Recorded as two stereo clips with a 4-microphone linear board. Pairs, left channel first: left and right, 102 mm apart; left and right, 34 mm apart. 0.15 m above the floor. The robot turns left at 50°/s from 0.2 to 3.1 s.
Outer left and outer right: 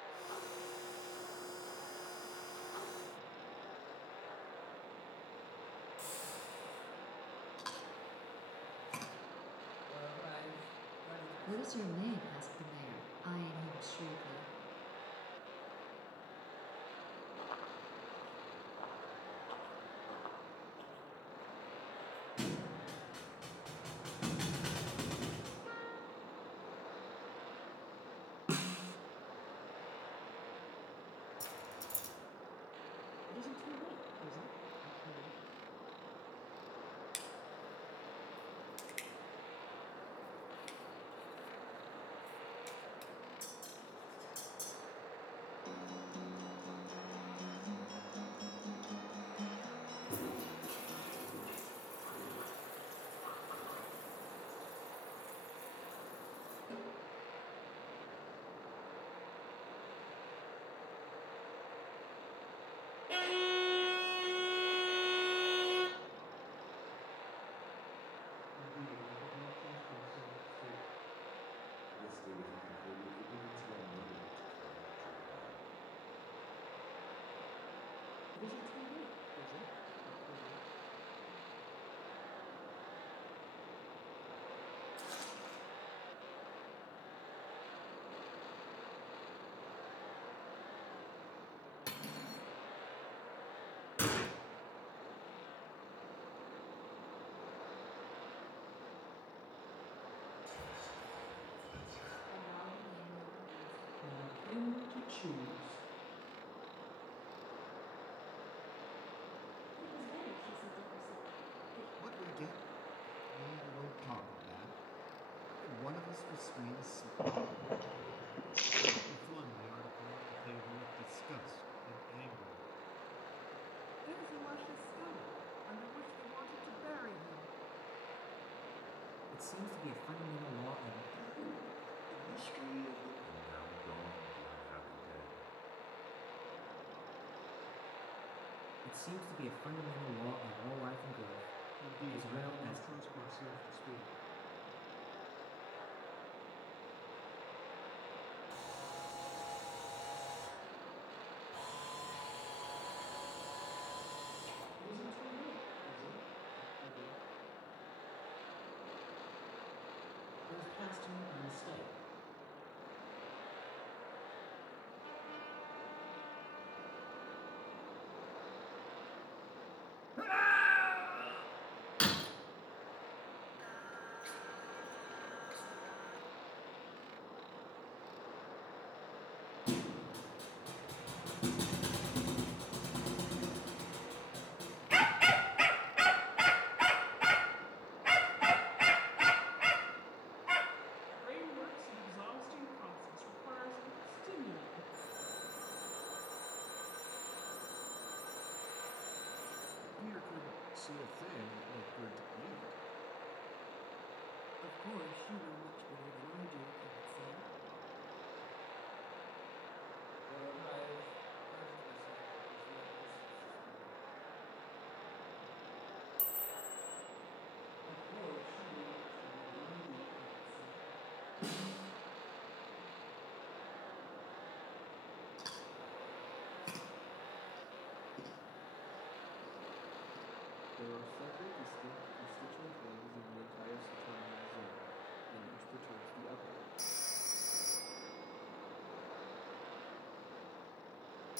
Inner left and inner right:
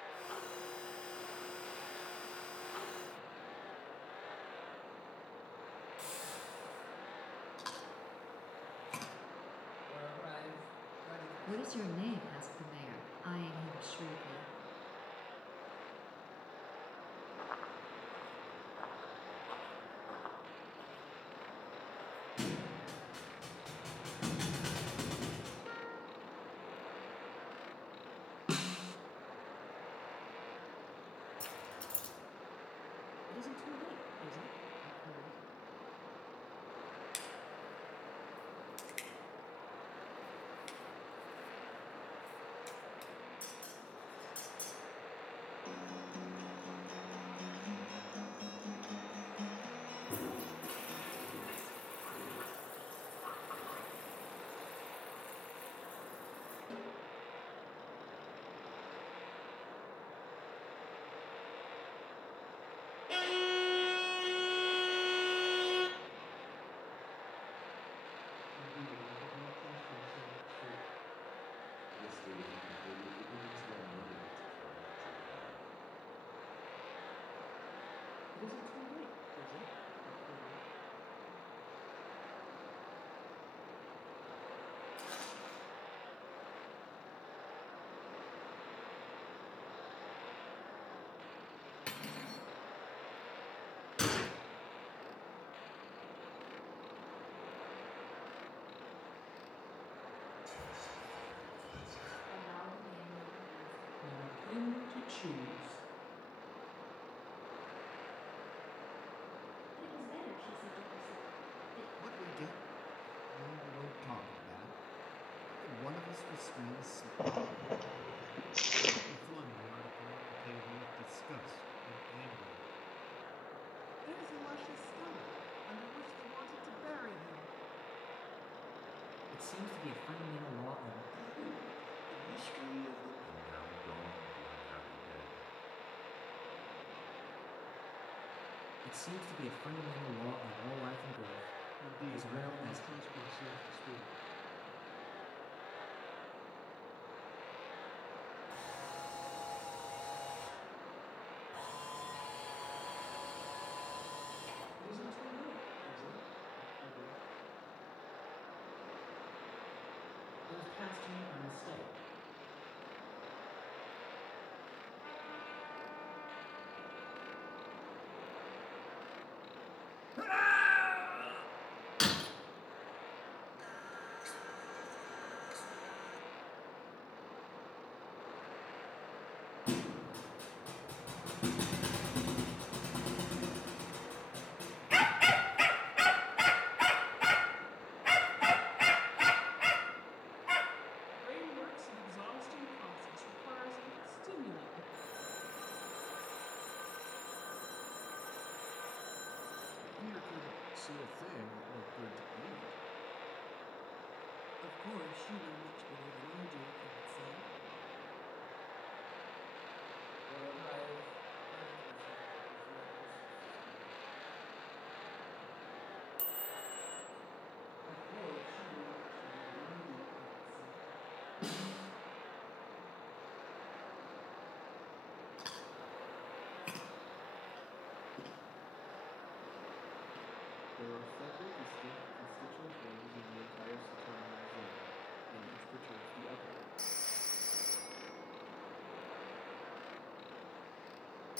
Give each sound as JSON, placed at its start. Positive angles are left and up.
{"t": 6.0, "sound": "a hiss", "side_deg": -30, "distance_m": 4.0}
{"t": 7.6, "sound": "chewing", "side_deg": 5, "distance_m": 1.4}
{"t": 9.9, "sound": "a man speaking", "side_deg": 30, "distance_m": 4.5}
{"t": 11.5, "sound": "a woman speaking", "side_deg": -40, "distance_m": 1.4}
{"t": 17.4, "sound": "running footsteps", "side_deg": 70, "distance_m": 1.3}
{"t": 22.4, "sound": "a thud", "side_deg": -5, "distance_m": 4.0}
{"t": 25.7, "sound": "a piano", "side_deg": -20, "distance_m": 4.0}
{"t": 28.5, "sound": "a snare drum", "side_deg": -25, "distance_m": 0.6}
{"t": 31.4, "sound": "keys jangling", "side_deg": 35, "distance_m": 1.2}
{"t": 33.3, "sound": "a woman speaking", "side_deg": -10, "distance_m": 1.9}
{"t": 37.1, "sound": "a crack", "side_deg": 0, "distance_m": 1.5}
{"t": 43.4, "sound": "dishes clattering", "side_deg": 65, "distance_m": 6.0}
{"t": 45.6, "sound": "a guitar", "side_deg": -55, "distance_m": 1.3}
{"t": 50.0, "sound": "a toilet flushing", "side_deg": 80, "distance_m": 3.5}
{"t": 56.7, "sound": "a snare drum", "side_deg": -25, "distance_m": 3.5}
{"t": 63.1, "sound": "a violin", "side_deg": -15, "distance_m": 1.3}
{"t": 68.5, "sound": "a man speaking", "side_deg": -25, "distance_m": 3.5}
{"t": 72.0, "sound": "a man speaking", "side_deg": -25, "distance_m": 3.5}
{"t": 78.3, "sound": "a woman speaking", "side_deg": 60, "distance_m": 3.0}
{"t": 85.0, "sound": "crumpling", "side_deg": 50, "distance_m": 3.5}
{"t": 91.9, "sound": "cutlery clinking", "side_deg": 40, "distance_m": 1.4}
{"t": 94.0, "sound": "a gunshot", "side_deg": 20, "distance_m": 1.1}
{"t": 100.5, "sound": "whispering", "side_deg": -20, "distance_m": 7.5}
{"t": 102.3, "sound": "a woman speaking", "side_deg": 80, "distance_m": 7.5}
{"t": 104.0, "sound": "a woman speaking", "side_deg": 10, "distance_m": 3.5}
{"t": 109.8, "sound": "a woman speaking", "side_deg": 30, "distance_m": 3.5}
{"t": 112.0, "sound": "a man speaking", "side_deg": 5, "distance_m": 1.5}
{"t": 117.2, "sound": "a splash", "side_deg": 20, "distance_m": 1.2}
{"t": 119.1, "sound": "a man speaking", "side_deg": 0, "distance_m": 1.1}
{"t": 124.0, "sound": "a woman speaking", "side_deg": -15, "distance_m": 1.3}
{"t": 129.3, "sound": "a man speaking", "side_deg": 30, "distance_m": 1.6}
{"t": 131.1, "sound": "a man speaking", "side_deg": 0, "distance_m": 4.0}
{"t": 133.2, "sound": "a man speaking", "side_deg": 30, "distance_m": 1.7}
{"t": 138.8, "sound": "a man speaking", "side_deg": -15, "distance_m": 1.5}
{"t": 141.8, "sound": "a man speaking", "side_deg": -30, "distance_m": 1.5}
{"t": 148.5, "sound": "a camera shutter", "side_deg": 70, "distance_m": 3.0}
{"t": 154.8, "sound": "a woman speaking", "side_deg": -20, "distance_m": 5.0}
{"t": 160.5, "sound": "a woman speaking", "side_deg": 70, "distance_m": 4.5}
{"t": 164.9, "sound": "a trumpet", "side_deg": 80, "distance_m": 6.0}
{"t": 170.2, "sound": "a scream", "side_deg": 10, "distance_m": 1.4}
{"t": 172.0, "sound": "breaking glass", "side_deg": 15, "distance_m": 1.1}
{"t": 173.6, "sound": "singing", "side_deg": -15, "distance_m": 1.1}
{"t": 179.7, "sound": "a thud", "side_deg": 70, "distance_m": 3.0}
{"t": 184.9, "sound": "a dog barking", "side_deg": -10, "distance_m": 1.1}
{"t": 191.2, "sound": "a woman speaking", "side_deg": -10, "distance_m": 1.8}
{"t": 194.9, "sound": "a phone ringing", "side_deg": 50, "distance_m": 5.5}
{"t": 199.8, "sound": "a man speaking", "side_deg": 0, "distance_m": 1.2}
{"t": 204.6, "sound": "a woman speaking", "side_deg": 15, "distance_m": 1.1}
{"t": 210.2, "sound": "a man speaking", "side_deg": 70, "distance_m": 4.0}
{"t": 216.2, "sound": "a chime", "side_deg": 40, "distance_m": 1.0}
{"t": 217.9, "sound": "a woman speaking", "side_deg": 65, "distance_m": 5.5}
{"t": 221.4, "sound": "a snare drum", "side_deg": -25, "distance_m": 5.0}
{"t": 225.4, "sound": "chewing", "side_deg": -40, "distance_m": 1.4}
{"t": 230.8, "sound": "a man speaking", "side_deg": 65, "distance_m": 4.0}
{"t": 236.8, "sound": "a phone ringing", "side_deg": 35, "distance_m": 0.9}